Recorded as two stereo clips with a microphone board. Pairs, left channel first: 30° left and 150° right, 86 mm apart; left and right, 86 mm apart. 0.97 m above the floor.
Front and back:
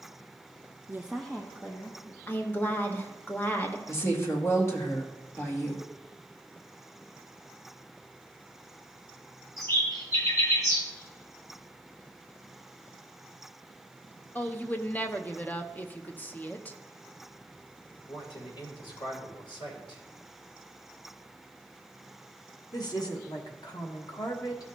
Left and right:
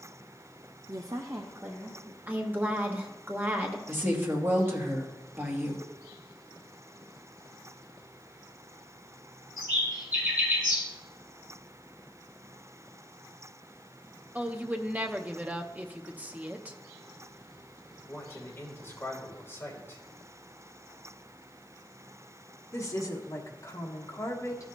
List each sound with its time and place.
0.9 s a woman speaking: 110° right, 0.5 m; by 2.2 s 20° right, 2 m
2.3 s a woman speaking: 30° right, 1.3 m
3.9 s a woman speaking: 25° right, 1.9 m
9.6 s a bird: 15° right, 5 m
14.3 s a woman speaking: 25° right, 0.7 m
18.1 s a man speaking: 30° left, 3 m
22.7 s a woman speaking: 50° left, 1.3 m